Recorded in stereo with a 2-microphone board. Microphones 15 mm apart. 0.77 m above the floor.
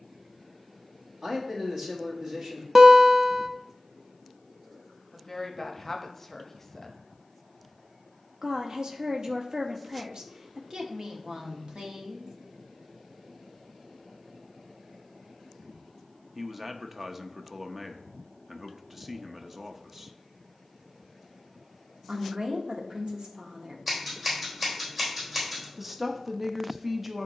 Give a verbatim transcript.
I have been in a similar position. A very bad habit, sir, he said. God has heard your fervent prayers. Give me one, please. He was advertising for Tolomeo and hoped to see him at his office. On the grave of the prince's father. The stuff the niggers feed you on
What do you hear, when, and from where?
1.2 s a man speaking: 50° right (ahead or behind), 1.4 m
2.8 s a guitar: 30° right (ahead or behind), 0.7 m
5.1 s a woman speaking: 20° left (ahead or behind), 0.8 m
8.4 s a woman speaking: 50° right (ahead or behind), 0.8 m
10.7 s a woman speaking: 60° right (ahead or behind), 1.1 m
16.4 s a man speaking: 20° right (ahead or behind), 0.6 m
22.1 s a woman speaking: 75° right (ahead or behind), 1.3 m
23.9 s scissors: 20° right (ahead or behind), 3.5 m
25.8 s a woman speaking: 15° right (ahead or behind), 0.6 m